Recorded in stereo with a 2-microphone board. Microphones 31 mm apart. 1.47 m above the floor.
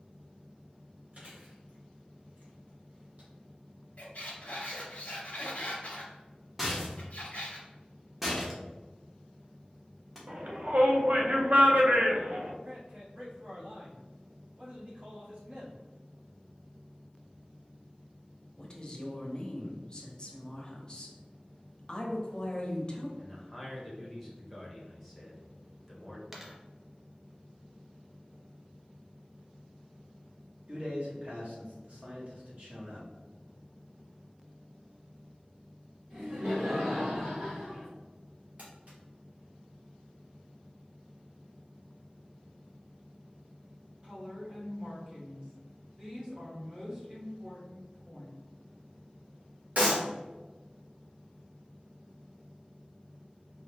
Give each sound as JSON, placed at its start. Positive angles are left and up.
{"t": 1.1, "sound": "chewing", "side_deg": -50, "distance_m": 1.9}
{"t": 4.0, "sound": "a squeak", "side_deg": 50, "distance_m": 1.4}
{"t": 6.6, "sound": "a rattle", "side_deg": -5, "distance_m": 1.1}
{"t": 10.3, "sound": "a shout", "side_deg": -55, "distance_m": 0.8}
{"t": 12.6, "sound": "a man speaking", "side_deg": -45, "distance_m": 2.0}
{"t": 18.6, "sound": "a woman speaking", "side_deg": 30, "distance_m": 0.8}
{"t": 23.2, "sound": "a man speaking", "side_deg": -5, "distance_m": 1.2}
{"t": 26.3, "sound": "a dropped coin", "side_deg": -10, "distance_m": 0.7}
{"t": 30.7, "sound": "a man speaking", "side_deg": -40, "distance_m": 1.6}
{"t": 36.1, "sound": "laughter", "side_deg": -50, "distance_m": 1.7}
{"t": 38.6, "sound": "crumpling", "side_deg": -55, "distance_m": 1.2}
{"t": 44.0, "sound": "a woman speaking", "side_deg": -25, "distance_m": 1.5}
{"t": 49.8, "sound": "a clap", "side_deg": -60, "distance_m": 1.8}